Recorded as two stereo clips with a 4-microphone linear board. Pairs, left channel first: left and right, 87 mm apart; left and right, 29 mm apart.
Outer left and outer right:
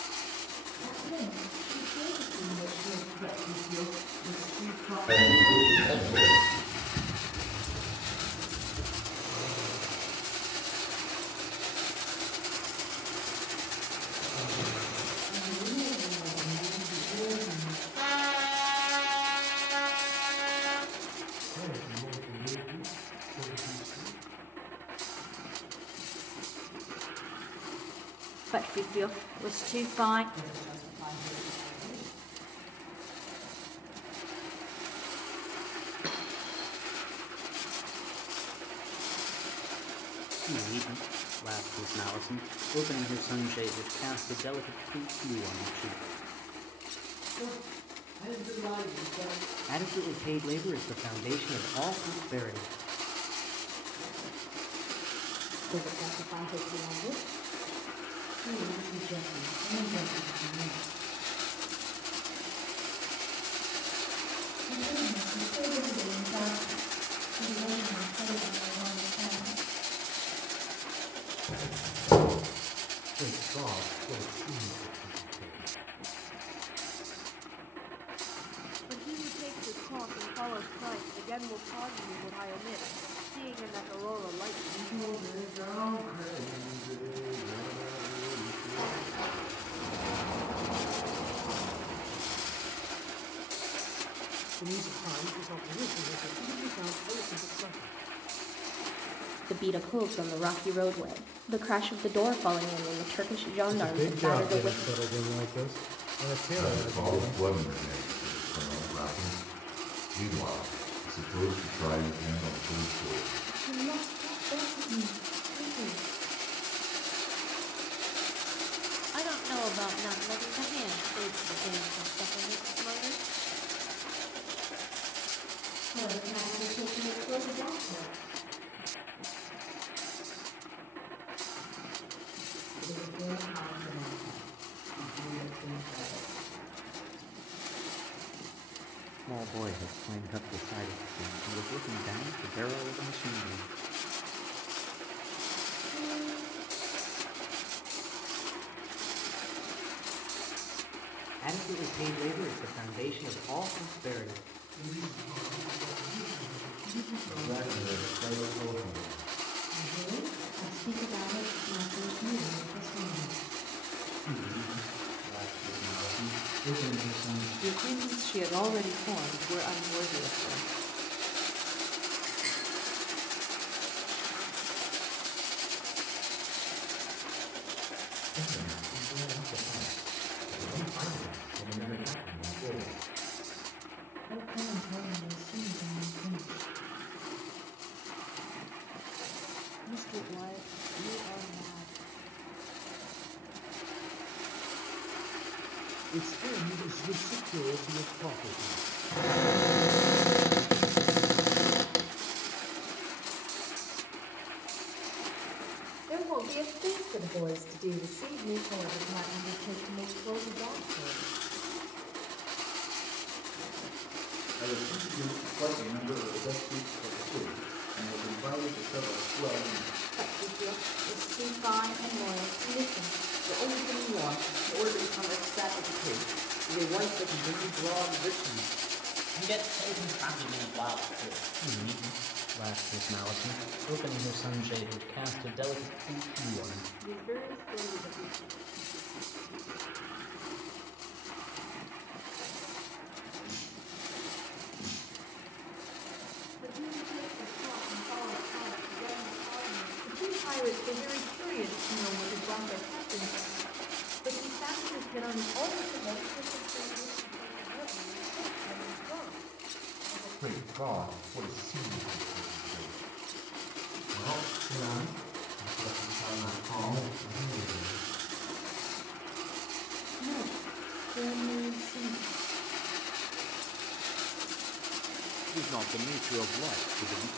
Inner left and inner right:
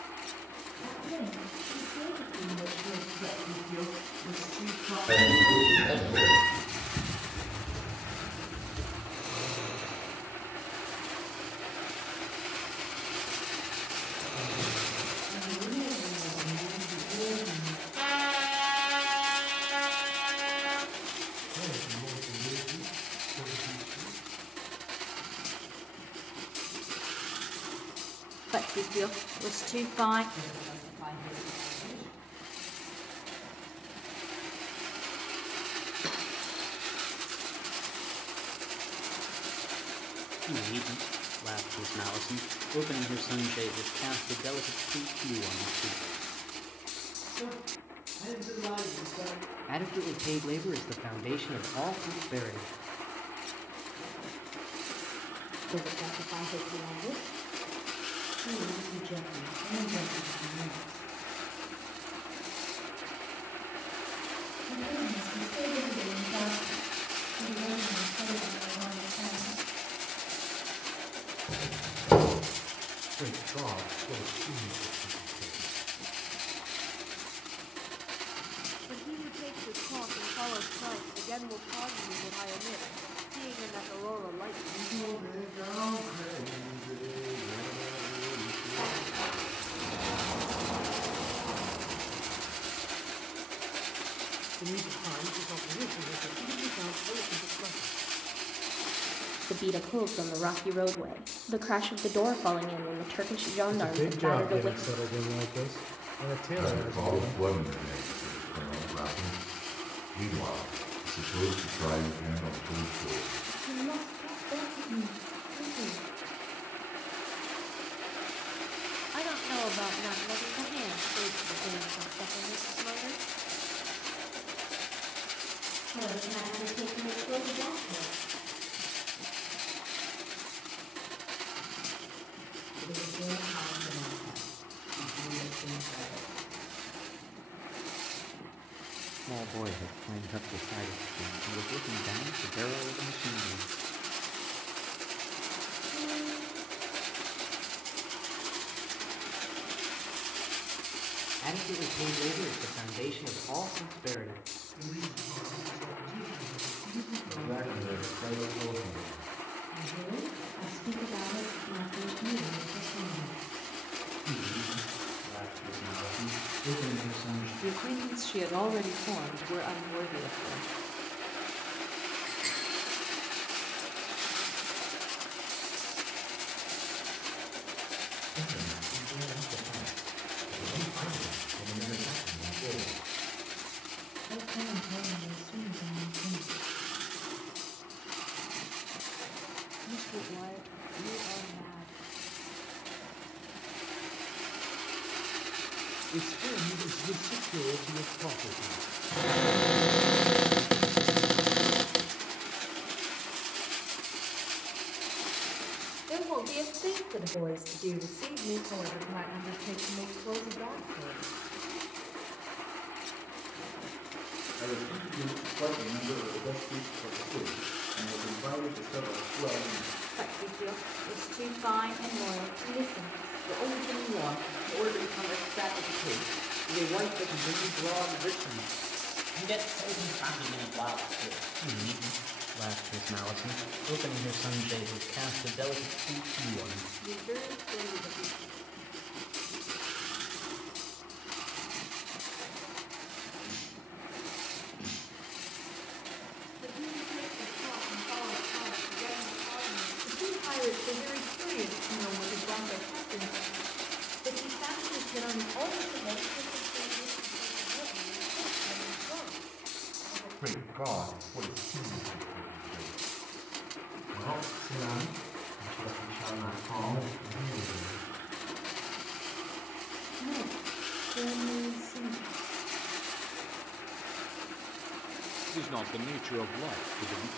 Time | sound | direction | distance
0.8 | a woman speaking | 65° left (ahead or behind) | 5 m
3.2 | a woman speaking | 20° right (ahead or behind) | 6.5 m
5.1 | a scream | 5° left (ahead or behind) | 8 m
6.5 | writing | 10° left (ahead or behind) | 6.5 m
9.1 | snoring | 45° left (ahead or behind) | 8.5 m
15.3 | a woman speaking | 65° left (ahead or behind) | 5 m
17.9 | a trumpet | 45° right (ahead or behind) | 4.5 m
21.6 | a man speaking | 70° right (ahead or behind) | 4 m
28.5 | a woman speaking | 10° right (ahead or behind) | 0.9 m
30.3 | a woman speaking | 60° right (ahead or behind) | 4.5 m
36.0 | a dropped coin | 20° right (ahead or behind) | 4 m
40.5 | a man speaking | 25° left (ahead or behind) | 0.7 m
47.4 | a man speaking | 25° left (ahead or behind) | 9 m
49.7 | a man speaking | 20° left (ahead or behind) | 1.0 m
55.7 | a woman speaking | 50° right (ahead or behind) | 1.2 m
58.4 | a woman speaking | 15° left (ahead or behind) | 5.5 m
64.7 | a woman speaking | 20° right (ahead or behind) | 10 m
71.5 | a doorbell | 50° left (ahead or behind) | 2.5 m
73.2 | a man speaking | 50° right (ahead or behind) | 1.8 m
78.9 | a woman speaking | 15° right (ahead or behind) | 0.6 m
84.7 | singing | 25° right (ahead or behind) | 4.5 m
88.8 | a sliding door | 90° left | 10 m
94.6 | a man speaking | 50° right (ahead or behind) | 1.1 m
99.5 | a woman speaking | centre (ahead or behind) | 0.8 m
103.7 | a man speaking | 20° left (ahead or behind) | 1.2 m
106.6 | a man speaking | 25° left (ahead or behind) | 5.5 m
113.5 | a woman speaking | 30° right (ahead or behind) | 1.9 m
119.1 | a woman speaking | 5° right (ahead or behind) | 0.9 m
125.9 | a woman speaking | 45° left (ahead or behind) | 6 m
132.8 | a man speaking | 45° left (ahead or behind) | 7 m
139.3 | a man speaking | 5° right (ahead or behind) | 0.7 m
145.9 | a piano | 5° right (ahead or behind) | 6.5 m
151.4 | a man speaking | 25° left (ahead or behind) | 1.6 m
154.8 | a man speaking | 10° right (ahead or behind) | 6.5 m
157.3 | a man speaking | 50° right (ahead or behind) | 4.5 m
159.7 | a woman speaking | 10° left (ahead or behind) | 8 m
164.2 | a man speaking | 65° left (ahead or behind) | 9.5 m
167.6 | a woman speaking | 10° left (ahead or behind) | 1.1 m
172.2 | a bicycle bell | 15° left (ahead or behind) | 7 m
178.3 | a man speaking | 25° right (ahead or behind) | 8 m
184.3 | a woman speaking | 40° right (ahead or behind) | 1.7 m
189.9 | a woman speaking | 30° left (ahead or behind) | 0.7 m
196.1 | a man speaking | 35° right (ahead or behind) | 1.1 m
199.1 | a cupboard door | 35° left (ahead or behind) | 0.5 m
206.1 | a woman speaking | 35° right (ahead or behind) | 1.5 m
208.7 | a woman speaking | 50° right (ahead or behind) | 2.5 m
214.6 | a man speaking | 15° left (ahead or behind) | 6.5 m
220.2 | a woman speaking | 40° right (ahead or behind) | 1.5 m
223.5 | a man speaking | 35° right (ahead or behind) | 1.5 m
229.4 | a man speaking | 5° right (ahead or behind) | 2.5 m
231.6 | a man speaking | 65° right (ahead or behind) | 2 m
237.0 | a woman speaking | 30° left (ahead or behind) | 1.0 m
243.4 | dripping | 55° left (ahead or behind) | 9 m
246.6 | a woman speaking | 55° right (ahead or behind) | 3.5 m
250.1 | a woman speaking | 15° left (ahead or behind) | 1.9 m
255.6 | a woman speaking | 15° left (ahead or behind) | 2 m
260.4 | a man speaking | 65° right (ahead or behind) | 2.5 m
264.1 | a man speaking | 60° left (ahead or behind) | 4 m
270.2 | a woman speaking | 5° left (ahead or behind) | 1.1 m
275.5 | a man speaking | 15° right (ahead or behind) | 0.7 m